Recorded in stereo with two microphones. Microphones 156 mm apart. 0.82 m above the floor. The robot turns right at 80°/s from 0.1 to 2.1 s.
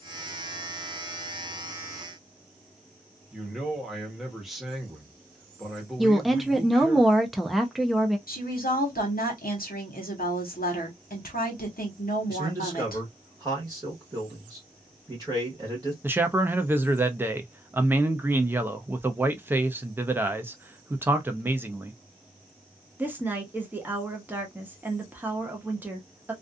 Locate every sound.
3.3 s a man speaking: centre (ahead or behind), 1.1 m
6.0 s a woman speaking: centre (ahead or behind), 0.5 m
8.3 s a woman speaking: 70° left (ahead or behind), 1.3 m
12.3 s a man speaking: 25° right (ahead or behind), 1.1 m
16.0 s a man speaking: 15° right (ahead or behind), 0.5 m
23.0 s a woman speaking: 10° right (ahead or behind), 0.9 m